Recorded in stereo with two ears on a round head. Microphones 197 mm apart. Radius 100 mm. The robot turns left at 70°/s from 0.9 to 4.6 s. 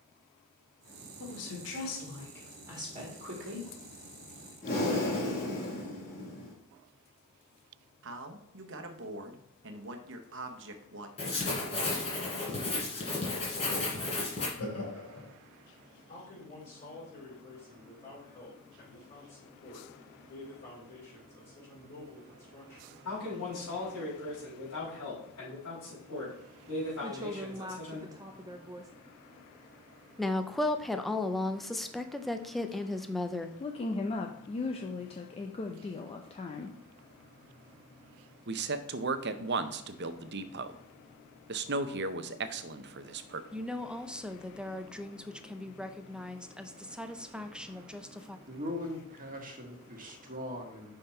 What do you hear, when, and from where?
1.2 s a woman speaking: 95° left, 1.8 m; by 3.7 s 80° right, 1.8 m
4.6 s breathing: 40° left (ahead or behind), 3 m
8.0 s a man speaking: 55° right (ahead or behind), 0.9 m
11.2 s writing: 25° left (ahead or behind), 2.5 m
14.6 s laughter: 70° left (ahead or behind), 4 m
16.1 s a man speaking: 45° left (ahead or behind), 3 m
23.1 s a man speaking: 85° left, 4 m
27.0 s a woman speaking: 15° right (ahead or behind), 0.5 m
30.2 s a woman speaking: centre (ahead or behind), 0.5 m
33.6 s a woman speaking: 25° left (ahead or behind), 0.6 m
38.5 s a man speaking: 50° right (ahead or behind), 0.5 m
43.5 s a woman speaking: 5° right (ahead or behind), 0.6 m
48.5 s a man speaking: 40° right (ahead or behind), 1.5 m